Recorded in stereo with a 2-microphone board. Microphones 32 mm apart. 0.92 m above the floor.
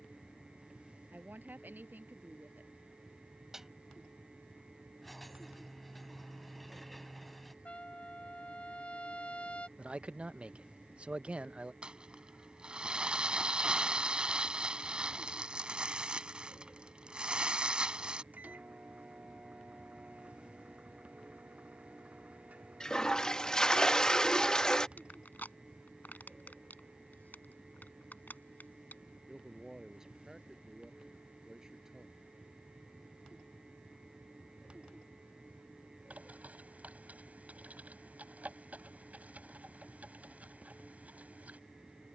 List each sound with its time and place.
1.1 s a woman speaking: 75° right (ahead or behind)
3.5 s a snare drum: 10° right (ahead or behind)
5.0 s a squeak: centre (ahead or behind)
7.7 s a trumpet: 45° left (ahead or behind)
9.8 s a man speaking: 40° right (ahead or behind)
11.8 s crumpling: 35° right (ahead or behind)
18.3 s a microwave: 60° right (ahead or behind)
22.8 s a toilet flushing: 20° left (ahead or behind)
25.0 s crushing: 75° left (ahead or behind)
29.3 s a man speaking: 20° right (ahead or behind)
36.1 s a bird: 55° right (ahead or behind)